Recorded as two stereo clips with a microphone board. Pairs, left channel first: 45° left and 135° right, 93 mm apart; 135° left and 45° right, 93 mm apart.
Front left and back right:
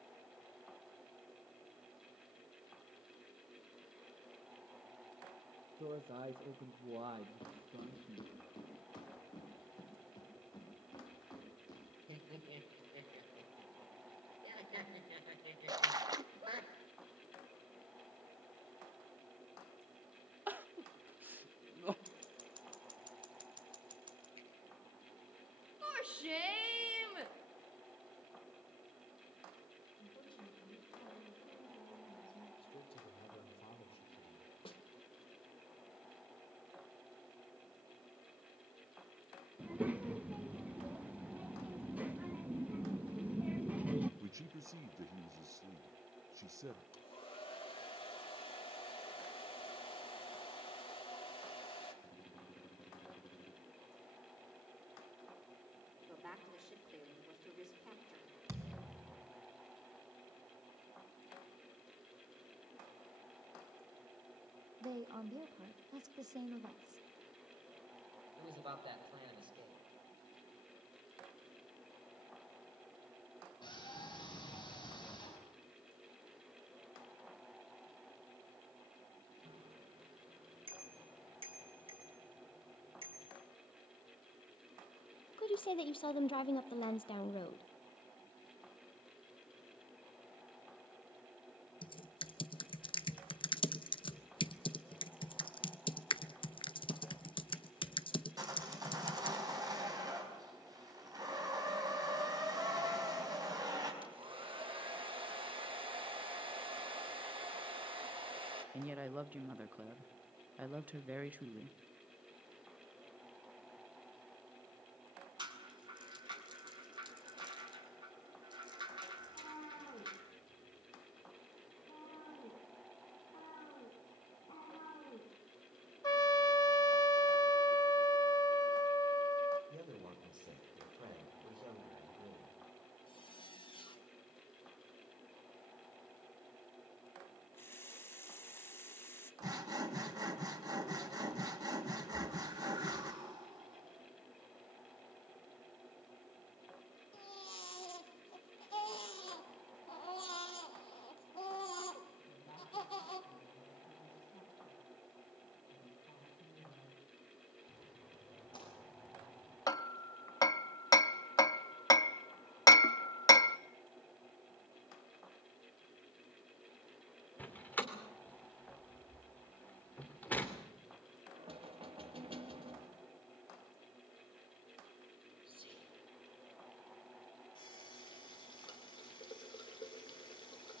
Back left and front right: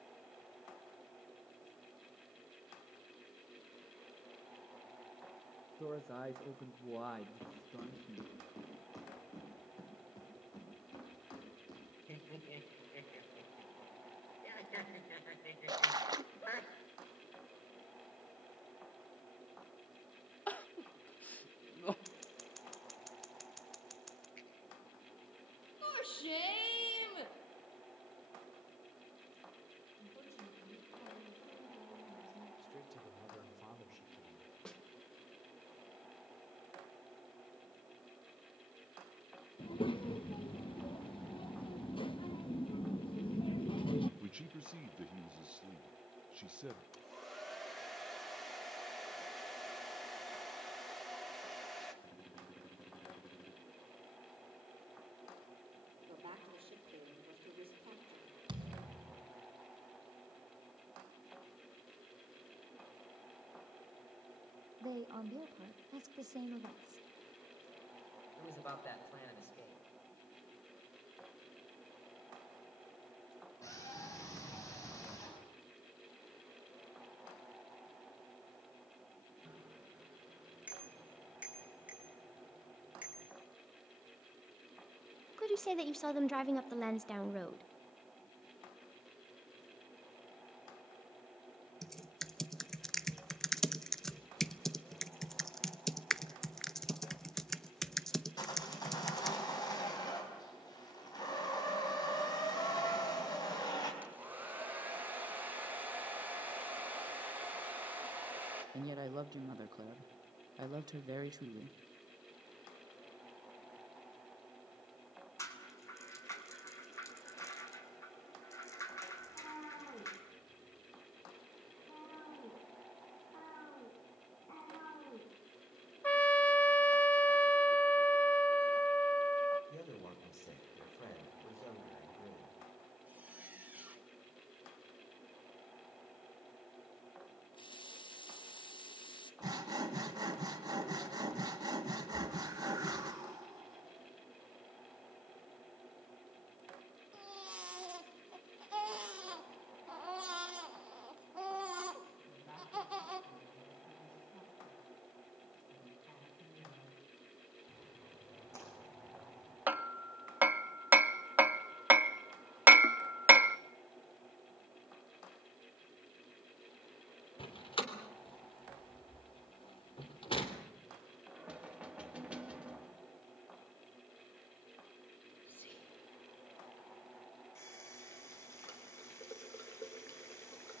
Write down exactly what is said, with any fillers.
Flora's eyes opened wide with astonishment. No. For shame! Straight to the Reverend Father she came. When she perceived that he was asleep, she said, "Go back to the ship clearing was to risk capture." They, on their part, asked the same of us. It was about that plan of escape. Could you say that you saw them driving up the Lansdowne Road? And yet I loved your mother, Claire. I loved her very truly. The other one was sick. Their friend was younger and green.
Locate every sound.
5.8 s a man speaking: 140° right, 1.0 m
7.4 s footsteps: 75° left, 7.5 m; by 11.8 s 95° left, 13 m
12.1 s laughter: 160° right, 4.5 m
15.7 s a splash: 90° right, 0.9 m
20.5 s crying: 175° right, 0.6 m
22.1 s scissors: 135° right, 1.3 m
24.4 s a finger snap: 145° right, 5.5 m
25.8 s a shout: 150° left, 1.9 m
30.0 s a woman speaking: 75° left, 5.5 m
32.6 s a man speaking: 45° left, 3 m
34.6 s a snare drum: 55° left, 1.8 m
39.6 s a child speaking: 155° left, 0.7 m
44.2 s a man speaking: 115° right, 0.6 m
46.9 s a hair dryer: 45° left, 3 m
52.0 s a gunshot: 70° left, 4 m
56.0 s a woman speaking: 55° right, 2.5 m
58.5 s a thud: 80° right, 2.5 m
64.8 s a woman speaking: 90° right, 1.6 m
68.4 s a man speaking: 160° right, 4.5 m
73.6 s a scream: 80° left, 7 m
79.5 s a bicycle bell: 120° right, 4.5 m
85.4 s a woman speaking: 50° left, 0.7 m
91.8 s typing on a keyboard: 50° left, 0.7 m
98.4 s sawing: straight behind, 5.5 m
104.0 s a hair dryer: 115° right, 3.5 m
108.7 s a woman speaking: 65° right, 0.8 m
115.4 s a rattle: 170° right, 3 m
119.2 s a cat meowing: 75° left, 7.5 m
126.0 s a trumpet: 70° left, 0.9 m
129.7 s a man speaking: 170° right, 4 m
133.1 s a zipper: 25° left, 1.4 m
137.5 s a running tap: 110° left, 0.8 m
139.4 s sawing: 90° right, 2.5 m
142.1 s a whoosh: 100° right, 4 m
147.1 s a baby crying: 30° left, 2.0 m
152.2 s a woman speaking: 60° left, 7.5 m
157.7 s a splash: 75° left, 9.5 m
159.7 s hammering: 20° left, 0.6 m
167.4 s a door slam: 120° left, 3 m
171.3 s knocking: 120° right, 1.6 m
175.4 s whispering: 155° right, 5.5 m
177.6 s a running tap: 75° left, 3 m